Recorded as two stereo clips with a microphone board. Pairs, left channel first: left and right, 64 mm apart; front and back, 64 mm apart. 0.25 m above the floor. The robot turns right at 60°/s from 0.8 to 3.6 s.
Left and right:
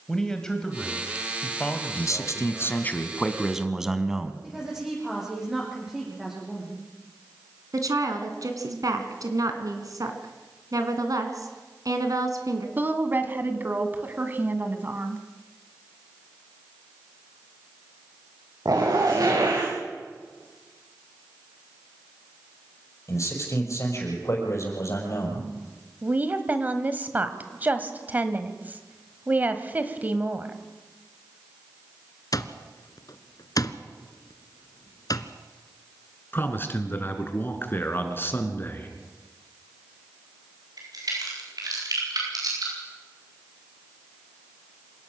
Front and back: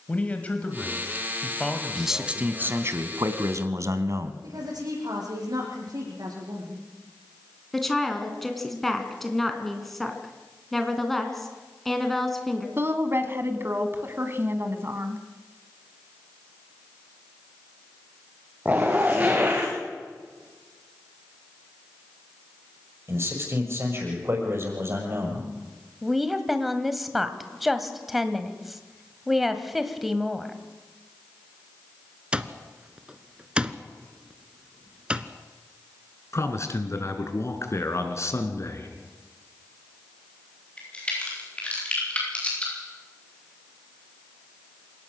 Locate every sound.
0.1 s a man speaking: 25° left, 1.7 m; by 3.0 s 155° left, 1.7 m
1.9 s a man speaking: 90° left, 1.8 m; by 4.3 s 170° right, 1.8 m
4.4 s a woman speaking: 175° right, 9 m
7.7 s a woman speaking: 85° right, 3 m
12.8 s a woman speaking: 140° right, 2.5 m
18.6 s a zipper: 115° right, 5 m
23.1 s a man speaking: 130° left, 6 m
26.0 s a woman speaking: 95° right, 1.5 m
32.3 s an alarm clock: 105° left, 1.1 m
36.3 s a man speaking: 35° left, 3 m
40.8 s a crack: 70° right, 9 m